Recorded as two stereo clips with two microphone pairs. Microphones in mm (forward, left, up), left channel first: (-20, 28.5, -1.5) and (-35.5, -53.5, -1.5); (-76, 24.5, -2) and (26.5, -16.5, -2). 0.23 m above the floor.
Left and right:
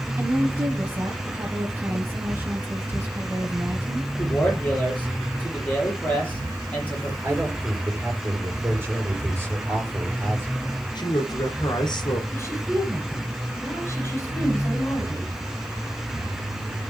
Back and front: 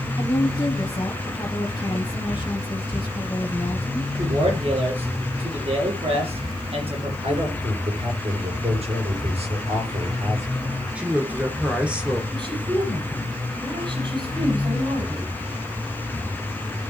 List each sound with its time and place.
0.2 s a woman speaking: 155° right, 1.6 m
4.2 s a man speaking: 10° left, 5.5 m
7.2 s a woman speaking: 40° right, 5 m
10.9 s a man speaking: 55° left, 2.5 m
12.3 s a woman speaking: 20° left, 7 m